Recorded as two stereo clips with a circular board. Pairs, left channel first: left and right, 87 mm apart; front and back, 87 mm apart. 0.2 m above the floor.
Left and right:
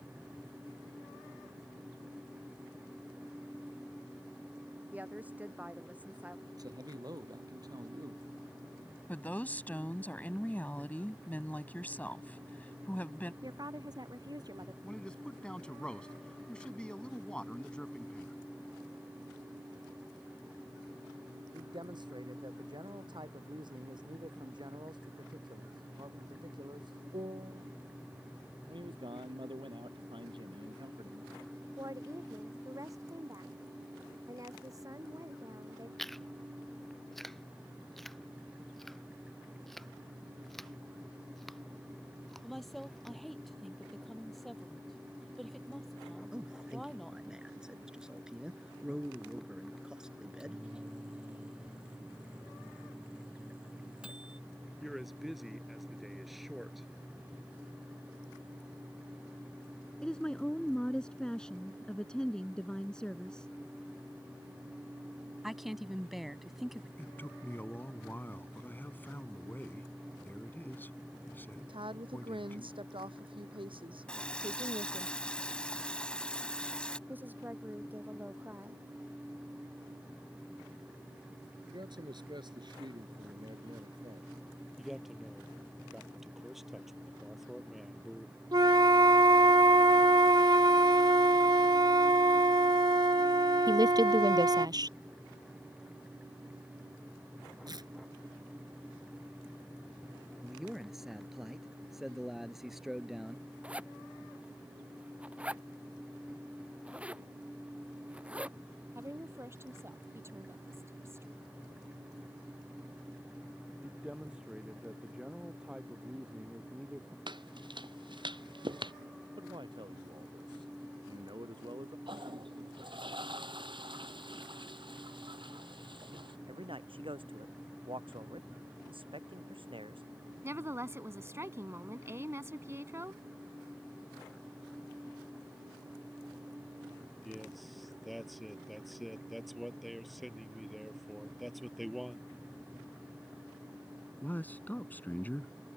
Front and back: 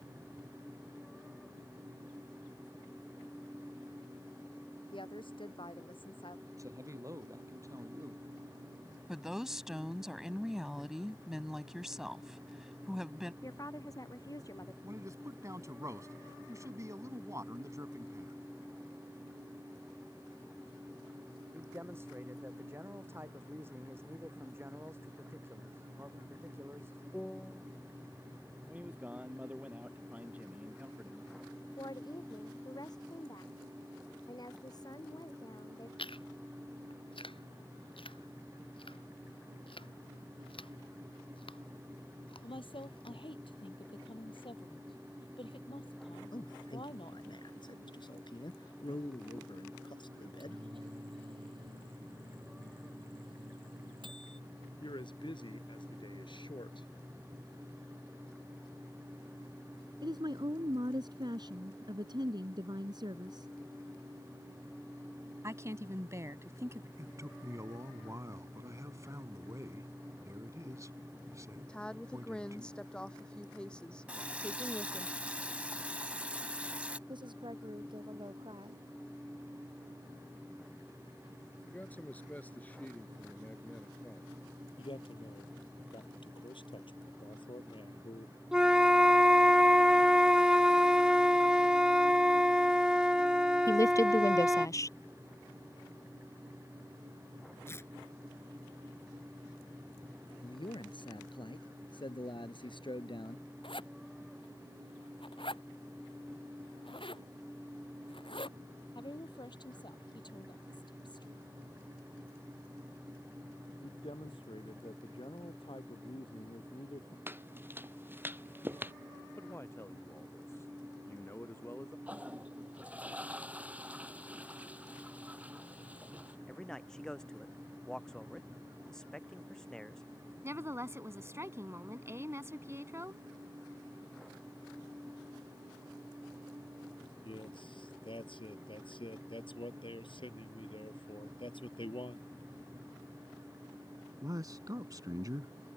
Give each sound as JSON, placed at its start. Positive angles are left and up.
{"t": 4.9, "sound": "a woman speaking", "azimuth_deg": -15}
{"t": 6.5, "sound": "a man speaking", "azimuth_deg": -130}
{"t": 9.1, "sound": "a woman speaking", "azimuth_deg": 105}
{"t": 13.4, "sound": "a woman speaking", "azimuth_deg": -45}
{"t": 14.8, "sound": "a man speaking", "azimuth_deg": 165}
{"t": 21.5, "sound": "a man speaking", "azimuth_deg": -115}
{"t": 27.1, "sound": "a piano", "azimuth_deg": -80}
{"t": 28.7, "sound": "a man speaking", "azimuth_deg": -105}
{"t": 31.8, "sound": "a woman speaking", "azimuth_deg": -40}
{"t": 36.0, "sound": "chewing", "azimuth_deg": 5}
{"t": 42.4, "sound": "a woman speaking", "azimuth_deg": 5}
{"t": 46.3, "sound": "a man speaking", "azimuth_deg": -10}
{"t": 50.2, "sound": "a microwave", "azimuth_deg": -165}
{"t": 54.8, "sound": "a man speaking", "azimuth_deg": 0}
{"t": 60.0, "sound": "a woman speaking", "azimuth_deg": 170}
{"t": 65.4, "sound": "a woman speaking", "azimuth_deg": -175}
{"t": 67.0, "sound": "a man speaking", "azimuth_deg": 150}
{"t": 71.7, "sound": "a woman speaking", "azimuth_deg": -80}
{"t": 74.1, "sound": "a running tap", "azimuth_deg": 140}
{"t": 77.1, "sound": "a woman speaking", "azimuth_deg": -155}
{"t": 81.7, "sound": "a man speaking", "azimuth_deg": -70}
{"t": 84.8, "sound": "a man speaking", "azimuth_deg": 0}
{"t": 88.5, "sound": "a flute", "azimuth_deg": -100}
{"t": 93.7, "sound": "a woman speaking", "azimuth_deg": -50}
{"t": 97.7, "sound": "tearing paper", "azimuth_deg": -60}
{"t": 100.4, "sound": "a man speaking", "azimuth_deg": 0}
{"t": 103.6, "sound": "a zipper", "azimuth_deg": -15}
{"t": 109.0, "sound": "a woman speaking", "azimuth_deg": -30}
{"t": 113.8, "sound": "a man speaking", "azimuth_deg": -10}
{"t": 117.3, "sound": "footsteps", "azimuth_deg": -115}
{"t": 119.4, "sound": "a man speaking", "azimuth_deg": -60}
{"t": 122.1, "sound": "a toilet flushing", "azimuth_deg": -105}
{"t": 126.5, "sound": "a man speaking", "azimuth_deg": -85}
{"t": 130.4, "sound": "a woman speaking", "azimuth_deg": -135}
{"t": 137.2, "sound": "a man speaking", "azimuth_deg": 0}
{"t": 144.2, "sound": "a man speaking", "azimuth_deg": 155}